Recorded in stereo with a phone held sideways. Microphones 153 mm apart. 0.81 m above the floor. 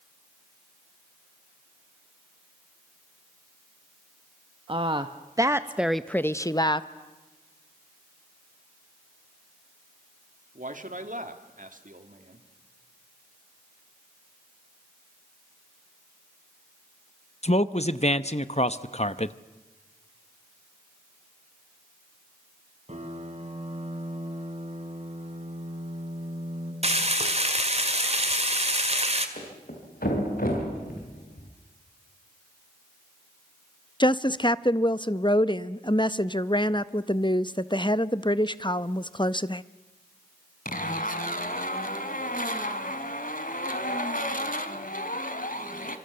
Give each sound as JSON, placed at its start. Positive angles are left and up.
{"t": 4.7, "sound": "a woman speaking", "side_deg": -35, "distance_m": 1.1}
{"t": 10.6, "sound": "a man speaking", "side_deg": -60, "distance_m": 2.0}
{"t": 17.4, "sound": "a man speaking", "side_deg": 45, "distance_m": 0.8}
{"t": 22.9, "sound": "a piano", "side_deg": -50, "distance_m": 4.0}
{"t": 26.8, "sound": "frying", "side_deg": -45, "distance_m": 1.9}
{"t": 29.4, "sound": "a thud", "side_deg": 70, "distance_m": 7.0}
{"t": 34.0, "sound": "a woman speaking", "side_deg": 30, "distance_m": 0.6}
{"t": 40.6, "sound": "a zipper", "side_deg": 65, "distance_m": 1.7}